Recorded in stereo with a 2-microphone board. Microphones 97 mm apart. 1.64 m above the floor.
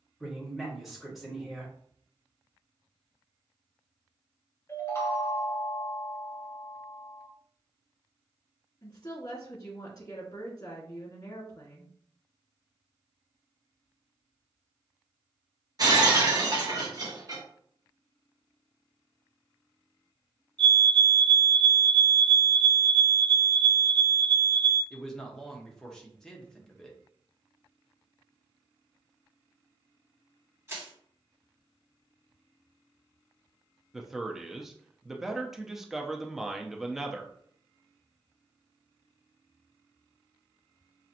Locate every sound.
0.2 s a man speaking: centre (ahead or behind), 1.6 m
4.7 s a chime: 25° left (ahead or behind), 0.8 m
8.8 s a woman speaking: 30° left (ahead or behind), 1.6 m
15.8 s breaking glass: 40° right (ahead or behind), 1.3 m
20.6 s a fire alarm: 15° left (ahead or behind), 2.5 m
24.9 s a man speaking: 5° left (ahead or behind), 1.0 m
30.7 s crushing: 25° right (ahead or behind), 2 m
33.9 s a man speaking: 5° right (ahead or behind), 0.5 m